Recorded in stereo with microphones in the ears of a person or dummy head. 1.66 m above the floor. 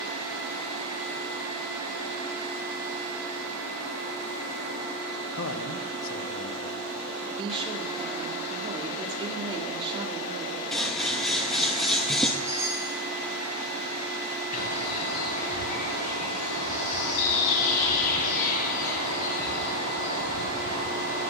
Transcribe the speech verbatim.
Be sure, hurry, it's getting late and shopping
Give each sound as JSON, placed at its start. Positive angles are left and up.
{"t": 5.3, "sound": "a man speaking", "side_deg": 70, "distance_m": 1.3}
{"t": 7.2, "sound": "a woman speaking", "side_deg": -30, "distance_m": 3.0}
{"t": 10.7, "sound": "scissors", "side_deg": 5, "distance_m": 2.0}
{"t": 12.4, "sound": "a chime", "side_deg": 10, "distance_m": 6.0}
{"t": 14.5, "sound": "a bird", "side_deg": 50, "distance_m": 7.5}